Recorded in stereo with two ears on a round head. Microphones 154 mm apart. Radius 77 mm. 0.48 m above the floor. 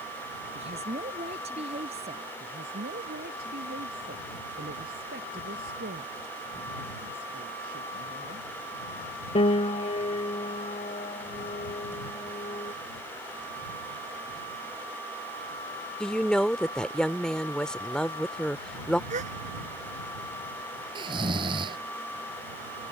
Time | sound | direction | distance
0.6 | a woman speaking | 35° right (ahead or behind) | ?
2.4 | a woman speaking | 60° right (ahead or behind) | ?
9.3 | a piano | 35° left (ahead or behind) | ?
16.0 | a woman speaking | 5° left (ahead or behind) | ?
19.1 | a gasp | 45° right (ahead or behind) | ?
20.9 | snoring | 30° right (ahead or behind) | ?